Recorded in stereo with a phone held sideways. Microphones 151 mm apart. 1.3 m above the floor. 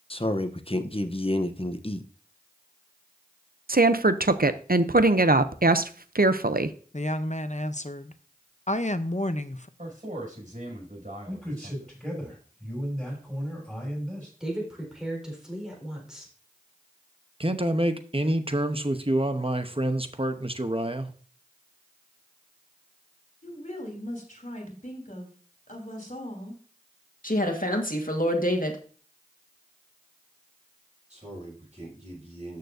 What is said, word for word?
Sorry, we can't give ye anything to eat. Sandford took it, and putting it up, asked fearfully, The young man answered, I am mourning for... Arthoris examined the dial. You could sit together, you in that corner, I in this. David prepared to flee at once. Can't I make any terms with you on my friend's part, Mister Raya? You really must try to think of, of us all. She had a fancy for Lord David. Sorry, we can't give ye anything.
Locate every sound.
0.1 s a man speaking: 40° left (ahead or behind), 0.8 m
3.7 s a woman speaking: 75° right (ahead or behind), 0.6 m
6.9 s a woman speaking: 50° left (ahead or behind), 0.7 m
9.8 s a man speaking: 60° right (ahead or behind), 6 m
11.3 s a man speaking: centre (ahead or behind), 6.5 m
14.4 s a woman speaking: 5° right (ahead or behind), 4 m
17.4 s a man speaking: 40° right (ahead or behind), 0.8 m
23.4 s a woman speaking: 55° left (ahead or behind), 3 m
27.2 s a woman speaking: 65° left (ahead or behind), 1.6 m
31.1 s a man speaking: 50° right (ahead or behind), 7 m